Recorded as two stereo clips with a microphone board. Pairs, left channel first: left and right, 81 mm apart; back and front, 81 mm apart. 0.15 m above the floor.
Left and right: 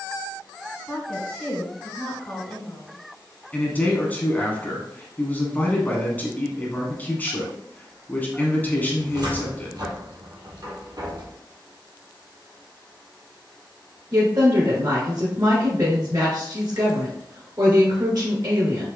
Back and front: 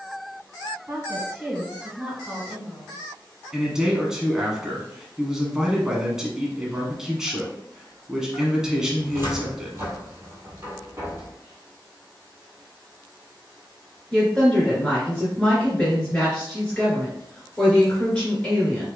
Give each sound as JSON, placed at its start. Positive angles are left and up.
{"t": 0.9, "sound": "a woman speaking", "azimuth_deg": 0, "distance_m": 1.7}
{"t": 3.5, "sound": "a man speaking", "azimuth_deg": 70, "distance_m": 1.0}
{"t": 9.0, "sound": "a cupboard door", "azimuth_deg": -60, "distance_m": 1.2}
{"t": 14.1, "sound": "a woman speaking", "azimuth_deg": -105, "distance_m": 2.0}